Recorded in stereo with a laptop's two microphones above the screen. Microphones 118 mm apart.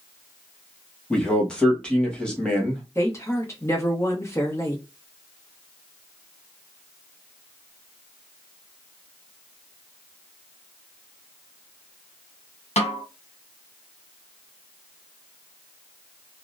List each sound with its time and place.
1.1 s a man speaking: 10° left (ahead or behind), 1.0 m
3.0 s a woman speaking: 25° left (ahead or behind), 0.9 m
12.8 s a snare drum: 75° left (ahead or behind), 0.7 m